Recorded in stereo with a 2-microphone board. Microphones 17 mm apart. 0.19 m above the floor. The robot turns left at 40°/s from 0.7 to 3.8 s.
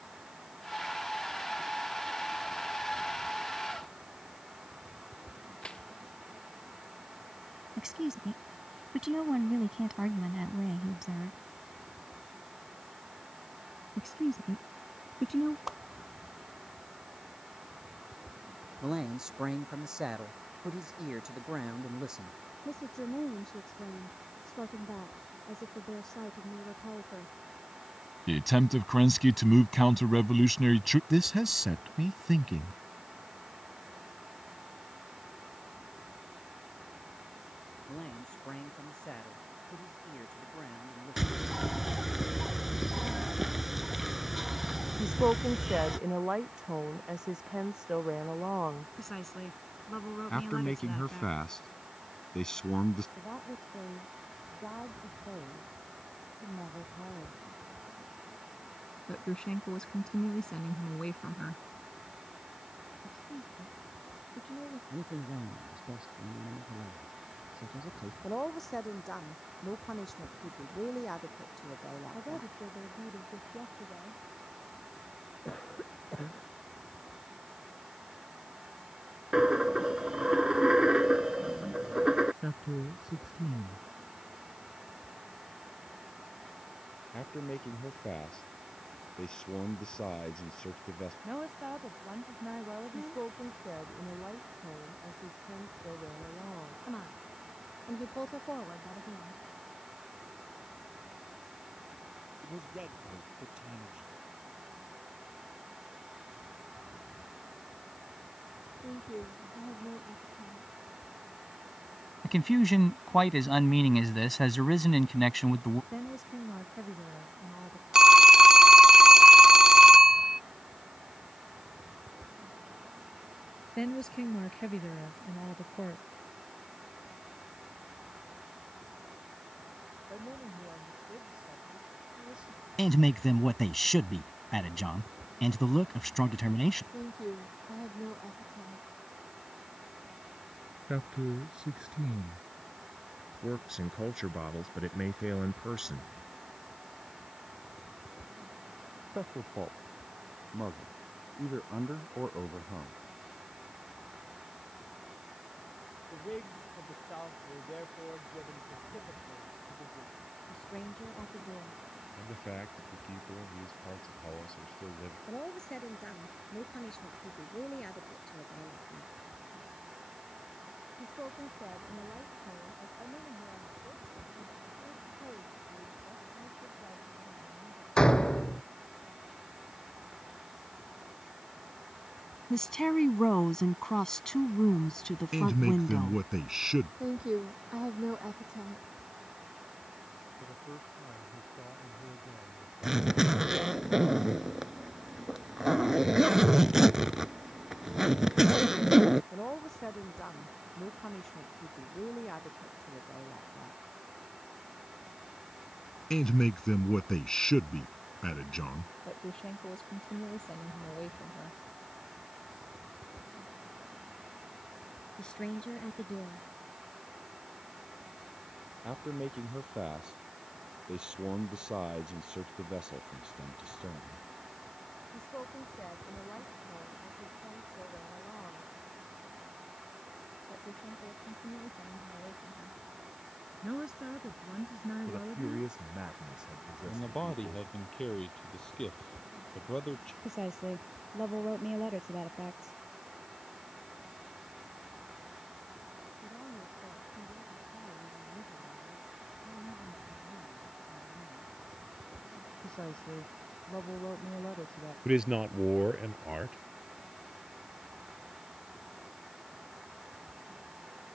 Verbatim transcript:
Excuse me, but you know one really can't argue in that way, he observed. Excuse me, but you know... Mullane sprang from the saddle, put his ear to the ground, and listened. Mister Germain, she exclaimed, starting back, as if the bare sight had made repelled her. The attempt of Kerensky to move counter-revolutionary troops... This has set me thinking. Mullane sprang from the saddle, put his ear to the ground, and listened. He spoke and said in a light tone as his pen still ran along. Precisely. Lovell wrote After me a making her fact. fast, they swarmed the... For that which they died to save could never perish. But Grushenka was continually sending him away from her. Excuse me, but you know what... Anything round is best for an animal to lay in, such as a cliff. When all was said and done, no punishment could be really adequate to a day like I that. I registered their deed of just yesterday. Chapter sixteen. After making her fast, they swarmed the sides and searched the vessel. Knowest thou that Blunt is nigh well of him? He spoke and said in a light tone as his pen still ran along. Come on. And he pulled her forward by the hand. It was Redcoat that tarnished. Thank you. I have no appetite. A confusion quite as unmeaning as this has arisen in connection with the war. Then was King Mark everywhere in all the... Then was King Mark heavy thereof in all the court. By many who understood the subject, he was... And make them what they should be, added John, and the look of strong determination. Thank you. I have no appetite. Chapter sixteen. Works in culture bottles, but it may fail in person. Special fault. Muzzle. Either under or overhung. The rigs of the South were therefore driven precipitately to the door. A stranger at the door. And the fact that the people in these parts of Hollis are still living. When all was said and done, no punishment could be really adequate to a day like that. He spoke and said in a light tone, as by many who understood the subject, it was supposed to be the best use of judgment and reason. Miss Terry rose and crossed two rooms to the front window. And make them what they should. Thank you. I have no appetite. For the first time, he saw in her again the... When all was said and done, no punishment could be really adequate to a day like that. And make them what they should be, added John. But Grushenka was continually sending him away from her. The stranger at the door. After making her fast, they swarmed the sides and searched the vessel from stem to stern. He spoke and said in a light tone as his pen still ran along. But Grushenka was continually sending him away from her. Knowest thou that Blunt is nigh well of him? But a furious madness had possessed When the, the body people. had been carried to the skiff, the brother... Ch Precisely. Lovell wrote me a letter to that effect. With all your faults, you were a sorry and little wise, not even to you, and me. Precisely. Lovell wrote me a letter to that. But is not war an art?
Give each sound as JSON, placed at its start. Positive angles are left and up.
{"t": 5.6, "sound": "crushing", "side_deg": 70}
{"t": 7.8, "sound": "a woman speaking", "side_deg": -35}
{"t": 14.0, "sound": "a woman speaking", "side_deg": 10}
{"t": 15.7, "sound": "a whoosh", "side_deg": -15}
{"t": 18.8, "sound": "a man speaking", "side_deg": -40}
{"t": 22.6, "sound": "a woman speaking", "side_deg": 30}
{"t": 28.3, "sound": "a man speaking", "side_deg": 0}
{"t": 31.1, "sound": "a man speaking", "side_deg": -15}
{"t": 37.9, "sound": "a man speaking", "side_deg": 70}
{"t": 41.2, "sound": "a bird", "side_deg": -15}
{"t": 45.0, "sound": "a woman speaking", "side_deg": -45}
{"t": 49.0, "sound": "a woman speaking", "side_deg": 15}
{"t": 50.3, "sound": "a man speaking", "side_deg": 40}
{"t": 53.2, "sound": "a woman speaking", "side_deg": 0}
{"t": 59.1, "sound": "a woman speaking", "side_deg": 50}
{"t": 63.0, "sound": "a woman speaking", "side_deg": 15}
{"t": 64.9, "sound": "a man speaking", "side_deg": -70}
{"t": 68.2, "sound": "a woman speaking", "side_deg": 15}
{"t": 72.1, "sound": "a woman speaking", "side_deg": -55}
{"t": 75.5, "sound": "a cough", "side_deg": 50}
{"t": 79.3, "sound": "a dropped coin", "side_deg": -55}
{"t": 82.4, "sound": "a man speaking", "side_deg": -30}
{"t": 87.1, "sound": "a man speaking", "side_deg": 55}
{"t": 91.2, "sound": "a woman speaking", "side_deg": -40}
{"t": 92.9, "sound": "a woman speaking", "side_deg": 0}
{"t": 96.8, "sound": "a woman speaking", "side_deg": 35}
{"t": 102.4, "sound": "a man speaking", "side_deg": -75}
{"t": 108.8, "sound": "a woman speaking", "side_deg": 35}
{"t": 112.2, "sound": "a man speaking", "side_deg": 5}
{"t": 115.9, "sound": "a woman speaking", "side_deg": -10}
{"t": 117.9, "sound": "a phone ringing", "side_deg": -40}
{"t": 123.8, "sound": "a woman speaking", "side_deg": 35}
{"t": 130.1, "sound": "a woman speaking", "side_deg": -75}
{"t": 132.8, "sound": "a man speaking", "side_deg": 15}
{"t": 136.9, "sound": "a woman speaking", "side_deg": 15}
{"t": 140.9, "sound": "a man speaking", "side_deg": -65}
{"t": 143.4, "sound": "a man speaking", "side_deg": -30}
{"t": 149.2, "sound": "a man speaking", "side_deg": -45}
{"t": 156.1, "sound": "a man speaking", "side_deg": 35}
{"t": 160.5, "sound": "a woman speaking", "side_deg": 40}
{"t": 162.2, "sound": "a man speaking", "side_deg": 55}
{"t": 165.3, "sound": "a woman speaking", "side_deg": 45}
{"t": 171.0, "sound": "a woman speaking", "side_deg": -70}
{"t": 173.0, "sound": "a woman speaking", "side_deg": 20}
{"t": 178.0, "sound": "a door slam", "side_deg": 60}
{"t": 182.5, "sound": "a woman speaking", "side_deg": 40}
{"t": 185.3, "sound": "a man speaking", "side_deg": -30}
{"t": 187.0, "sound": "a woman speaking", "side_deg": -65}
{"t": 190.4, "sound": "a man speaking", "side_deg": 30}
{"t": 192.8, "sound": "a zipper", "side_deg": -30}
{"t": 199.3, "sound": "a woman speaking", "side_deg": 25}
{"t": 206.1, "sound": "a man speaking", "side_deg": 40}
{"t": 209.1, "sound": "a woman speaking", "side_deg": 50}
{"t": 215.2, "sound": "a woman speaking", "side_deg": 65}
{"t": 218.8, "sound": "a man speaking", "side_deg": -55}
{"t": 225.1, "sound": "a woman speaking", "side_deg": 65}
{"t": 230.5, "sound": "a woman speaking", "side_deg": 75}
{"t": 233.6, "sound": "a woman speaking", "side_deg": -40}
{"t": 235.1, "sound": "a man speaking", "side_deg": -55}
{"t": 236.9, "sound": "a man speaking", "side_deg": 45}
{"t": 240.2, "sound": "a woman speaking", "side_deg": -30}
{"t": 246.2, "sound": "a woman speaking", "side_deg": 0}
{"t": 252.6, "sound": "a woman speaking", "side_deg": 80}
{"t": 255.1, "sound": "a man speaking", "side_deg": -45}